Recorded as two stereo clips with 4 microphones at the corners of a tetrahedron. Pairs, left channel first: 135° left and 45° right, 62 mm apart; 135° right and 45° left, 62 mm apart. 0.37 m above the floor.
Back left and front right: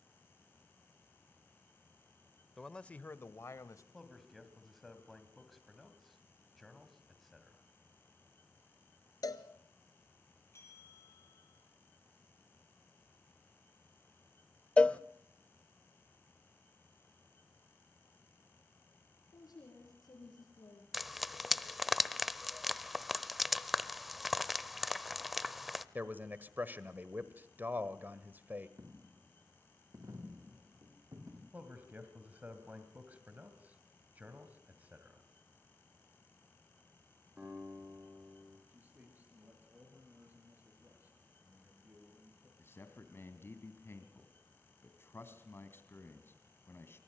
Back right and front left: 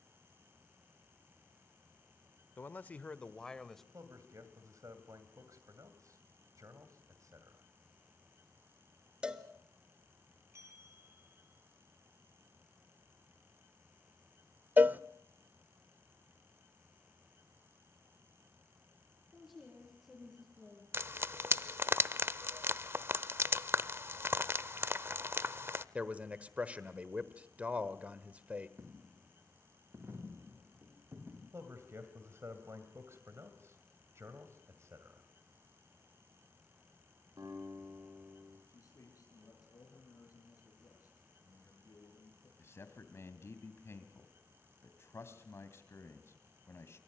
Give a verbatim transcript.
So unless he heard the wireless plover's gift was a set of blank books for notes, journals, et cetera. There was an expression of a whipped dog on his face. Plover's gift was a set of blank books for notes, journals, et cetera. The effort may indeed be painful, but trust my experience when I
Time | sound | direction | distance
2.6 | a man speaking | 140° right | 0.9 m
3.9 | a man speaking | 45° left | 2.5 m
9.2 | a cowbell | 120° left | 1.4 m
10.5 | a bell | 90° left | 7.5 m
14.8 | a cowbell | 75° left | 0.5 m
19.3 | a woman speaking | 130° left | 8.5 m
20.9 | frying | 40° left | 0.7 m
25.9 | a man speaking | 10° right | 1.1 m
28.8 | a dropped coin | 10° right | 4.5 m
31.5 | a man speaking | 15° left | 2 m
37.4 | a guitar | 30° left | 9 m
38.7 | a man speaking | 105° right | 7.5 m
42.6 | a man speaking | 175° right | 2.5 m